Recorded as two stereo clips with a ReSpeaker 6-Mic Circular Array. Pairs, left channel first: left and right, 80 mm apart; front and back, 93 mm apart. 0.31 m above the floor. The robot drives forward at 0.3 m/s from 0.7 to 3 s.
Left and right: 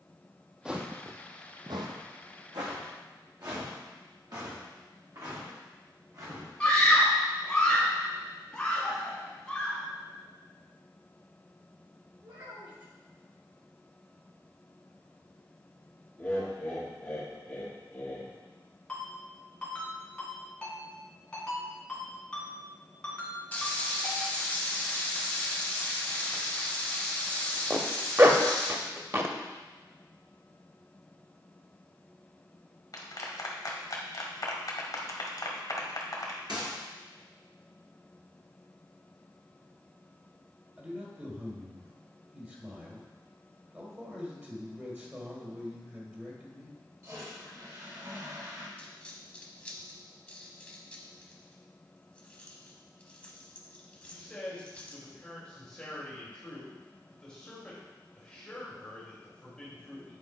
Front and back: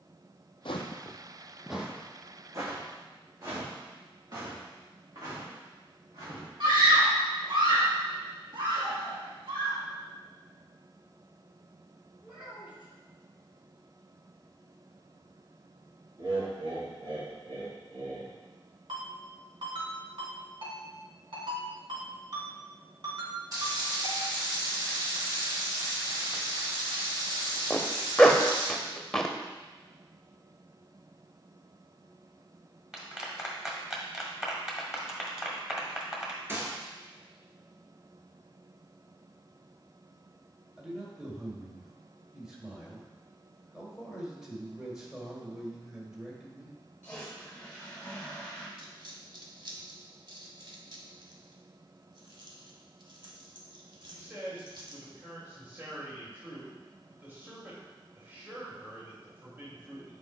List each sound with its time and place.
0.7 s footsteps: 10° right, 0.8 m; by 6.5 s 130° right, 4.5 m
6.6 s a scream: 170° left, 2.5 m
12.2 s a child speaking: 105° right, 2.5 m
16.2 s laughter: 165° left, 2.5 m
18.9 s a ringtone: 165° left, 2.5 m
23.5 s frying: 155° left, 1.6 m
27.7 s a zipper: 75° right, 0.5 m
32.9 s a clap: 100° left, 1.3 m
36.5 s a gunshot: 115° right, 1.8 m
40.8 s a man speaking: 105° right, 1.6 m
47.0 s a toilet flushing: 70° right, 1.8 m
48.8 s a dropped coin: 160° left, 1.0 m
54.1 s a man speaking: 150° left, 1.6 m